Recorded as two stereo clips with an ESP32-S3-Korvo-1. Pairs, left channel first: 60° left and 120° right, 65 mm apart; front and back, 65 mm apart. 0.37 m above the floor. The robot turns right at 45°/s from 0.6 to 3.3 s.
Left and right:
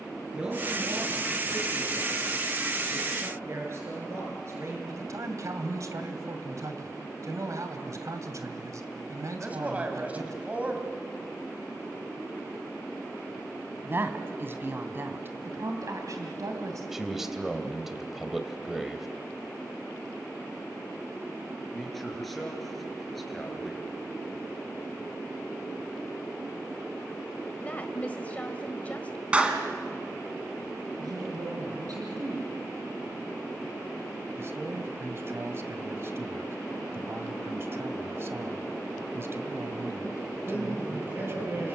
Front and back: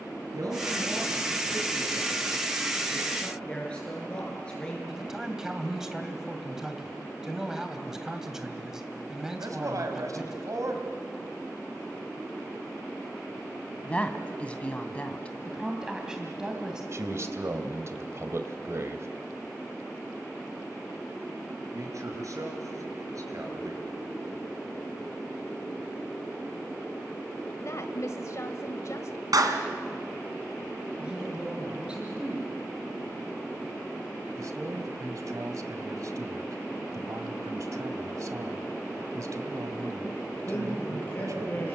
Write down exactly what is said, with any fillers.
No more shut Yellowstone bonds. At the time Calhoun started for Kentucky, General Halleck was concentrating his immense army. That is beyond doubt. The prompt action of Douglas. She was thrown into the public grave. Nature herself is cowardly. That, Missus Johnson, just... The story of Prince Charles Edward Stuart, the bond of Prince Charles signed, was told on him to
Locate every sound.
0.3 s a man speaking: 165° left, 5 m; by 4.8 s 75° right, 5 m
4.9 s a man speaking: 100° right, 3 m
9.4 s a man speaking: 175° left, 3 m
13.8 s a woman speaking: 70° right, 2.5 m
15.4 s a woman speaking: 100° right, 3 m
16.9 s a man speaking: 155° left, 2.5 m
21.7 s a man speaking: 150° left, 5.5 m
27.6 s a woman speaking: straight ahead, 1.3 m
29.3 s a clap: 170° left, 3 m
31.0 s a woman speaking: 105° right, 5.5 m
34.4 s a man speaking: 165° right, 1.8 m
40.5 s a man speaking: 60° right, 8.5 m